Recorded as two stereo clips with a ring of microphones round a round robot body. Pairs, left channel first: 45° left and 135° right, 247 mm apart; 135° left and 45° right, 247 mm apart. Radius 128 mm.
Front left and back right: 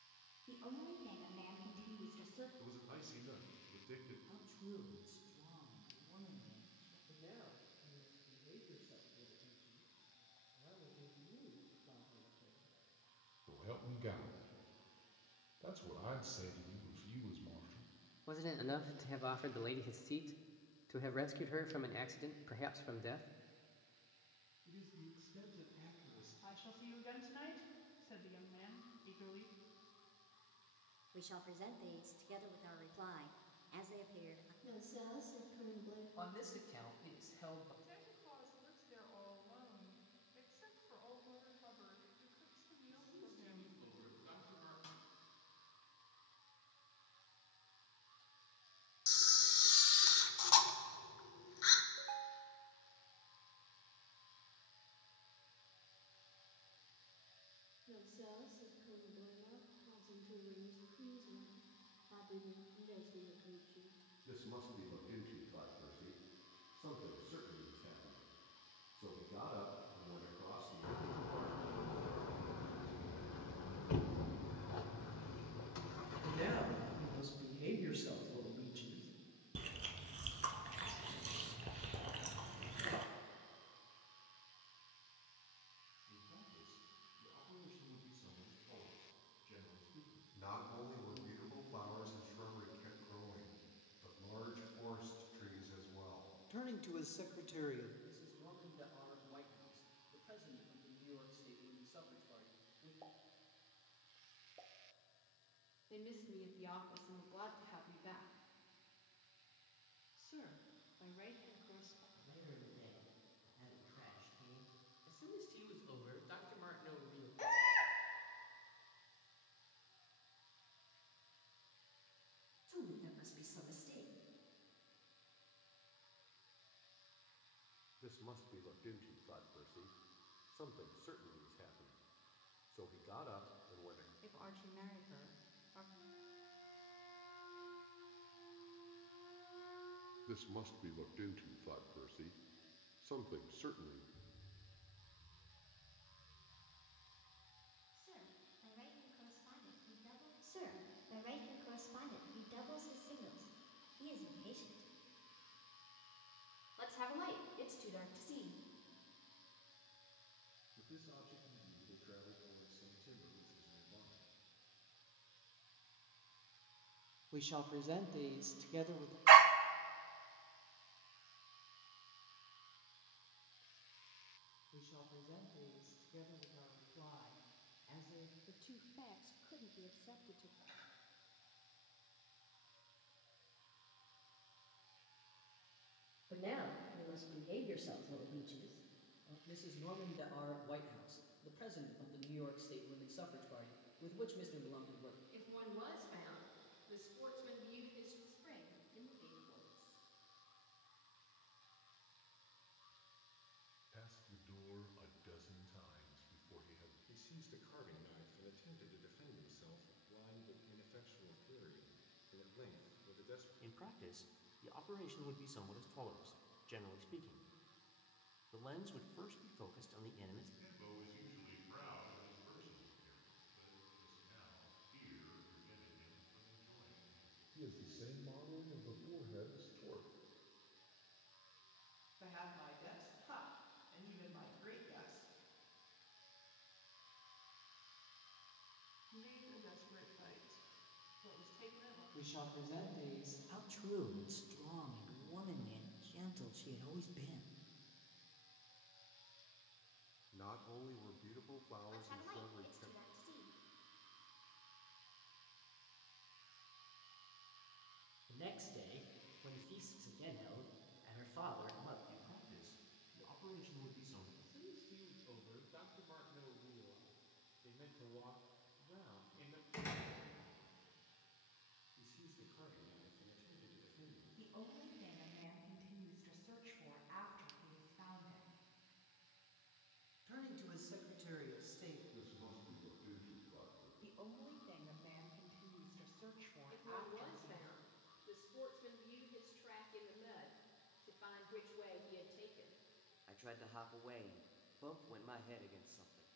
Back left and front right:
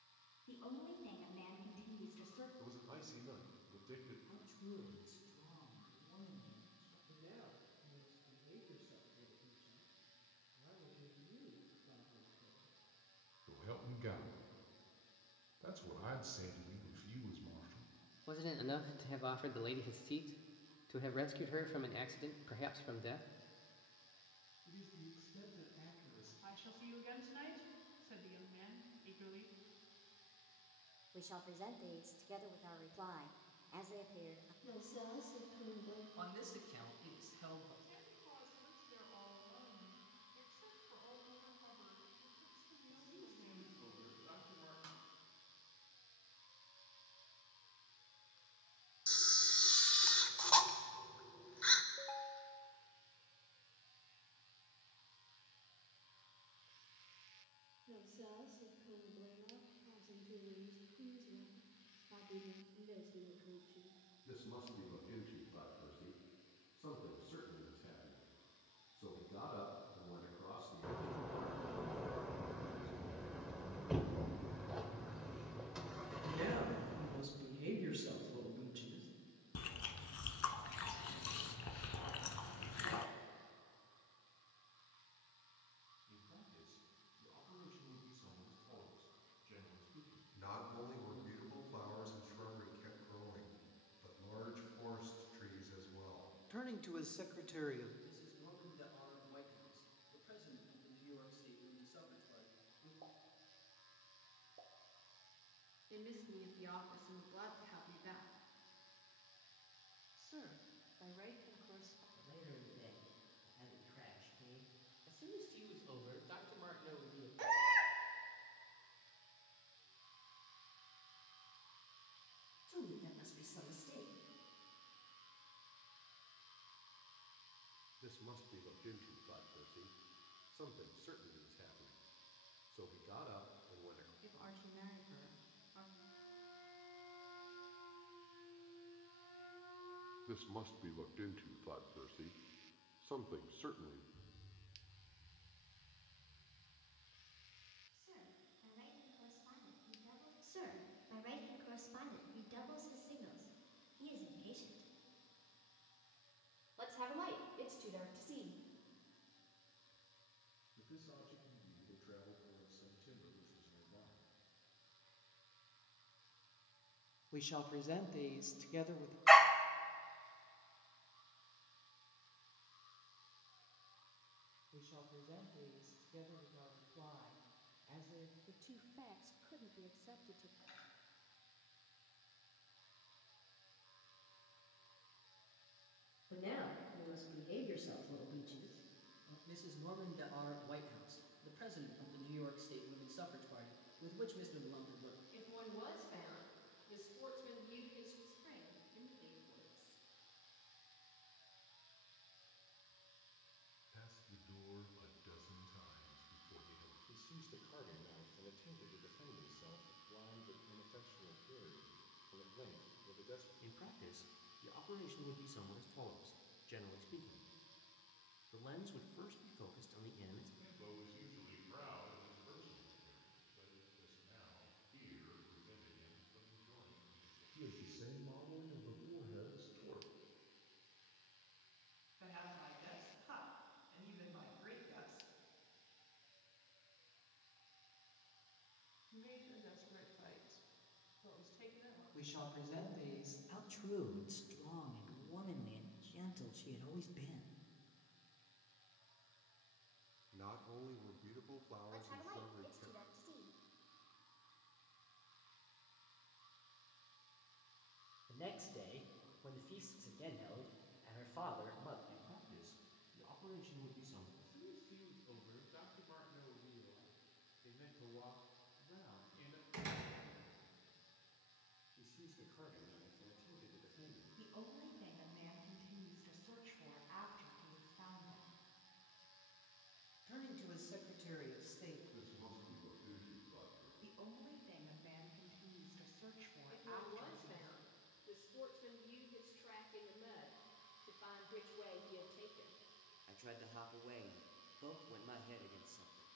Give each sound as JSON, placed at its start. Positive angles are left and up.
{"t": 0.5, "sound": "a woman speaking", "azimuth_deg": 150, "distance_m": 4.5}
{"t": 2.6, "sound": "a man speaking", "azimuth_deg": -115, "distance_m": 1.7}
{"t": 4.3, "sound": "a man speaking", "azimuth_deg": 155, "distance_m": 3.5}
{"t": 7.1, "sound": "a woman speaking", "azimuth_deg": -65, "distance_m": 2.5}
{"t": 13.5, "sound": "a man speaking", "azimuth_deg": -70, "distance_m": 1.5}
{"t": 18.3, "sound": "a man speaking", "azimuth_deg": 100, "distance_m": 0.7}
{"t": 24.6, "sound": "a man speaking", "azimuth_deg": -175, "distance_m": 3.5}
{"t": 26.4, "sound": "a woman speaking", "azimuth_deg": -30, "distance_m": 2.5}
{"t": 31.1, "sound": "a woman speaking", "azimuth_deg": -120, "distance_m": 1.0}
{"t": 34.6, "sound": "a woman speaking", "azimuth_deg": 170, "distance_m": 4.0}
{"t": 36.2, "sound": "a man speaking", "azimuth_deg": -30, "distance_m": 2.0}
{"t": 37.8, "sound": "a woman speaking", "azimuth_deg": -45, "distance_m": 3.0}
{"t": 42.9, "sound": "a man speaking", "azimuth_deg": -120, "distance_m": 6.0}
{"t": 44.8, "sound": "a snare drum", "azimuth_deg": -20, "distance_m": 1.5}
{"t": 49.1, "sound": "a camera shutter", "azimuth_deg": 50, "distance_m": 0.9}
{"t": 52.0, "sound": "a ringtone", "azimuth_deg": -140, "distance_m": 0.7}
{"t": 57.9, "sound": "a woman speaking", "azimuth_deg": -90, "distance_m": 1.5}
{"t": 64.2, "sound": "a man speaking", "azimuth_deg": 170, "distance_m": 4.0}
{"t": 70.8, "sound": "a door slam", "azimuth_deg": 45, "distance_m": 1.0}
{"t": 76.2, "sound": "a woman speaking", "azimuth_deg": -85, "distance_m": 3.5}
{"t": 79.5, "sound": "chewing", "azimuth_deg": 165, "distance_m": 1.1}
{"t": 86.1, "sound": "a man speaking", "azimuth_deg": -80, "distance_m": 4.0}
{"t": 90.3, "sound": "a man speaking", "azimuth_deg": 105, "distance_m": 3.5}
{"t": 96.5, "sound": "a man speaking", "azimuth_deg": 55, "distance_m": 1.0}
{"t": 98.0, "sound": "a man speaking", "azimuth_deg": 150, "distance_m": 3.0}
{"t": 103.0, "sound": "a pop", "azimuth_deg": -60, "distance_m": 1.1}
{"t": 105.9, "sound": "a woman speaking", "azimuth_deg": -15, "distance_m": 1.8}
{"t": 110.2, "sound": "a woman speaking", "azimuth_deg": 20, "distance_m": 1.5}
{"t": 112.2, "sound": "a man speaking", "azimuth_deg": -130, "distance_m": 3.5}
{"t": 115.1, "sound": "a man speaking", "azimuth_deg": 20, "distance_m": 2.0}
{"t": 117.4, "sound": "a baby crying", "azimuth_deg": -15, "distance_m": 1.9}
{"t": 122.7, "sound": "a woman speaking", "azimuth_deg": -155, "distance_m": 3.5}
{"t": 128.0, "sound": "a man speaking", "azimuth_deg": -30, "distance_m": 1.2}
{"t": 134.2, "sound": "a woman speaking", "azimuth_deg": -45, "distance_m": 1.4}
{"t": 135.9, "sound": "a flute", "azimuth_deg": 115, "distance_m": 2.5}
{"t": 140.3, "sound": "a man speaking", "azimuth_deg": -125, "distance_m": 0.8}
{"t": 144.1, "sound": "an explosion", "azimuth_deg": 0, "distance_m": 2.5}
{"t": 147.9, "sound": "a woman speaking", "azimuth_deg": -50, "distance_m": 4.5}
{"t": 150.4, "sound": "a woman speaking", "azimuth_deg": -70, "distance_m": 1.8}
{"t": 156.8, "sound": "a woman speaking", "azimuth_deg": 10, "distance_m": 1.3}
{"t": 160.8, "sound": "a man speaking", "azimuth_deg": 165, "distance_m": 4.5}
{"t": 167.3, "sound": "a woman speaking", "azimuth_deg": 170, "distance_m": 0.9}
{"t": 169.3, "sound": "a dog barking", "azimuth_deg": -135, "distance_m": 0.7}
{"t": 174.7, "sound": "a woman speaking", "azimuth_deg": 10, "distance_m": 1.4}
{"t": 178.5, "sound": "a woman speaking", "azimuth_deg": 10, "distance_m": 0.8}
{"t": 180.6, "sound": "cutlery clinking", "azimuth_deg": 165, "distance_m": 3.0}
{"t": 186.3, "sound": "a woman speaking", "azimuth_deg": 150, "distance_m": 2.0}
{"t": 189.5, "sound": "a man speaking", "azimuth_deg": -20, "distance_m": 2.0}
{"t": 195.3, "sound": "a woman speaking", "azimuth_deg": -170, "distance_m": 5.0}
{"t": 198.2, "sound": "a woman speaking", "azimuth_deg": -40, "distance_m": 3.5}
{"t": 203.9, "sound": "a man speaking", "azimuth_deg": 135, "distance_m": 1.3}
{"t": 207.1, "sound": "a man speaking", "azimuth_deg": 65, "distance_m": 1.7}
{"t": 213.6, "sound": "a man speaking", "azimuth_deg": 130, "distance_m": 1.2}
{"t": 220.6, "sound": "a man speaking", "azimuth_deg": -115, "distance_m": 5.5}
{"t": 227.6, "sound": "a man speaking", "azimuth_deg": -70, "distance_m": 1.5}
{"t": 232.2, "sound": "a woman speaking", "azimuth_deg": -60, "distance_m": 5.5}
{"t": 239.1, "sound": "a woman speaking", "azimuth_deg": 85, "distance_m": 3.0}
{"t": 242.1, "sound": "a woman speaking", "azimuth_deg": 115, "distance_m": 4.0}
{"t": 243.5, "sound": "a man speaking", "azimuth_deg": 175, "distance_m": 1.2}
{"t": 250.3, "sound": "a man speaking", "azimuth_deg": -15, "distance_m": 0.8}
{"t": 251.9, "sound": "a woman speaking", "azimuth_deg": 30, "distance_m": 1.5}
{"t": 258.3, "sound": "a man speaking", "azimuth_deg": -145, "distance_m": 1.8}
{"t": 262.1, "sound": "a man speaking", "azimuth_deg": -110, "distance_m": 3.0}
{"t": 264.4, "sound": "a man speaking", "azimuth_deg": 155, "distance_m": 1.7}
{"t": 269.7, "sound": "a door slam", "azimuth_deg": -35, "distance_m": 3.0}
{"t": 272.0, "sound": "a man speaking", "azimuth_deg": -135, "distance_m": 5.0}
{"t": 274.4, "sound": "a woman speaking", "azimuth_deg": -85, "distance_m": 3.0}
{"t": 280.3, "sound": "a man speaking", "azimuth_deg": -165, "distance_m": 2.5}
{"t": 282.1, "sound": "a man speaking", "azimuth_deg": -75, "distance_m": 4.0}
{"t": 284.0, "sound": "a woman speaking", "azimuth_deg": -65, "distance_m": 1.9}
{"t": 286.7, "sound": "a woman speaking", "azimuth_deg": 85, "distance_m": 1.3}
{"t": 293.3, "sound": "a man speaking", "azimuth_deg": -55, "distance_m": 0.9}